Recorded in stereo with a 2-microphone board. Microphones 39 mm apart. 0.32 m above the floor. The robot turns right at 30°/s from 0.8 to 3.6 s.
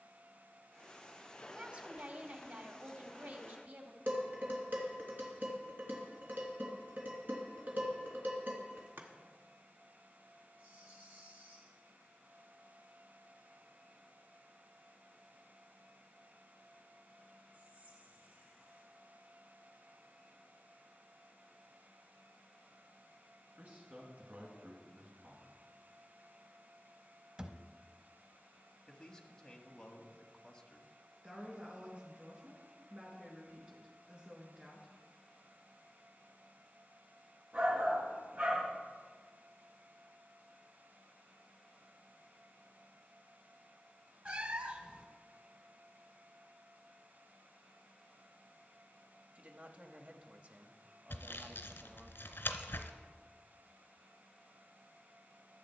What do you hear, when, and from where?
1.5 s a woman speaking: 145° right, 1.7 m; by 4.0 s 85° right, 1.7 m
4.1 s dishes clattering: 55° right (ahead or behind), 3 m
9.0 s chopping: 70° right (ahead or behind), 1.5 m
10.6 s a rattle: 80° right, 6 m
17.5 s whispering: 65° right (ahead or behind), 6 m
23.6 s a man speaking: 45° right (ahead or behind), 4 m
27.4 s a thud: 25° right (ahead or behind), 0.8 m
28.9 s a man speaking: 15° left (ahead or behind), 1.6 m
31.2 s a woman speaking: 25° right (ahead or behind), 3.5 m
37.5 s a shout: 50° right (ahead or behind), 4.5 m
44.2 s a cat meowing: 40° right (ahead or behind), 1.0 m
49.4 s a man speaking: 40° right (ahead or behind), 1.2 m
51.1 s sawing: 90° left, 1.0 m